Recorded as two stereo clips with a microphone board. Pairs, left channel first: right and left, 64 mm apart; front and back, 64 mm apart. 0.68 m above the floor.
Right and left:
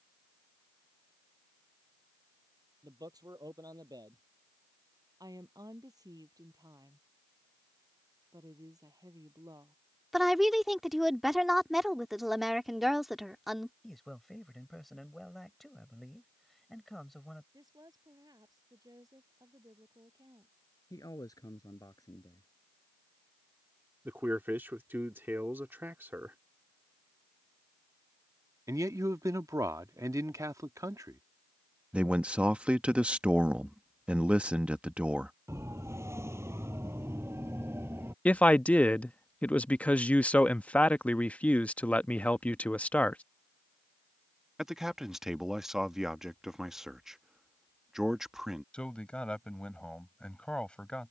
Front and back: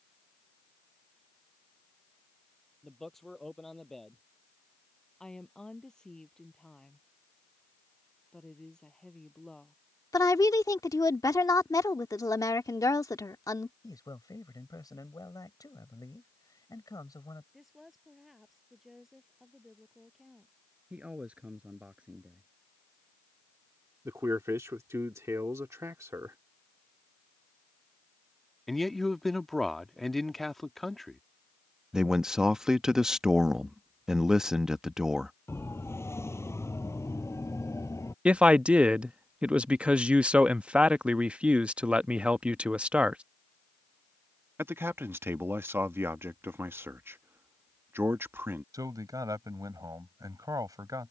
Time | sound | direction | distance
2.8 | a man speaking | 85° left | ?
5.2 | a woman speaking | 80° left | ?
10.1 | a woman speaking | 5° left | ?
13.8 | a man speaking | straight ahead | ?
17.5 | a woman speaking | 95° left | ?
20.9 | a man speaking | 110° right | ?
24.1 | a man speaking | 145° left | ?
28.7 | a man speaking | 85° left | ?
31.9 | a man speaking | 115° left | ?
35.5 | a siren | 50° left | ?
38.2 | a man speaking | 130° right | ?
44.6 | a man speaking | 170° left | ?
48.7 | a man speaking | 165° right | ?